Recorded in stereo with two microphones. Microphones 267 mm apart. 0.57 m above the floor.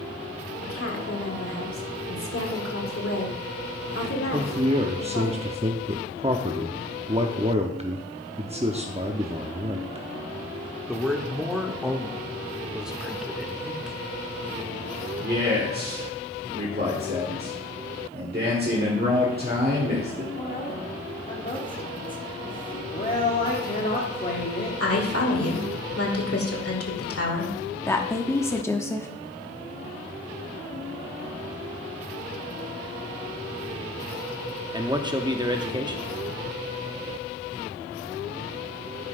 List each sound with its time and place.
0.6 s a woman speaking: 55° left (ahead or behind), 1.7 m
4.3 s a man speaking: 25° right (ahead or behind), 0.6 m
10.9 s a man speaking: 5° right (ahead or behind), 1.0 m
15.2 s a man speaking: 35° right (ahead or behind), 1.4 m
20.3 s a woman speaking: 30° left (ahead or behind), 1.6 m
22.9 s a man speaking: 35° left (ahead or behind), 1.3 m
24.8 s a woman speaking: 60° left (ahead or behind), 1.8 m
27.9 s a woman speaking: 10° left (ahead or behind), 0.7 m
34.7 s a man speaking: 15° right (ahead or behind), 0.7 m